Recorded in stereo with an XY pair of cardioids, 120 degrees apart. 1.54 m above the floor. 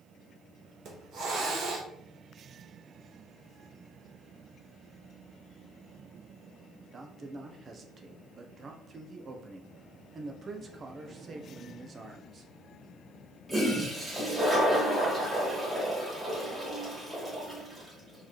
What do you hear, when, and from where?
0.8 s a hiss: 60° right, 1.1 m
6.9 s a man speaking: 40° right, 0.9 m
13.5 s a toilet flushing: 10° right, 2.5 m